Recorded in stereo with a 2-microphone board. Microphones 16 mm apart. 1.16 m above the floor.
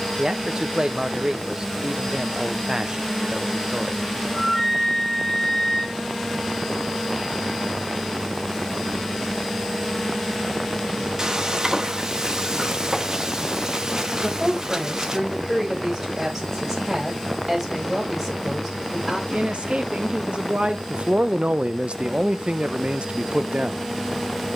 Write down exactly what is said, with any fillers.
The actress who played Marguerite was even then old-fashioned for those who saw it. The whole France during the period of these two absences had, as may well be supposed, an object in escaping, he was obliged to floor linoleum as the only thing that remains to be put down.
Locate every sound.
0.2 s a man speaking: 35° right (ahead or behind), 0.5 m
4.2 s a flute: 20° left (ahead or behind), 1.0 m
11.2 s frying: 30° right (ahead or behind), 1.0 m
14.2 s a woman speaking: 10° right (ahead or behind), 5.5 m
19.3 s a woman speaking: 75° right (ahead or behind), 1.5 m
20.9 s a man speaking: 75° right (ahead or behind), 0.6 m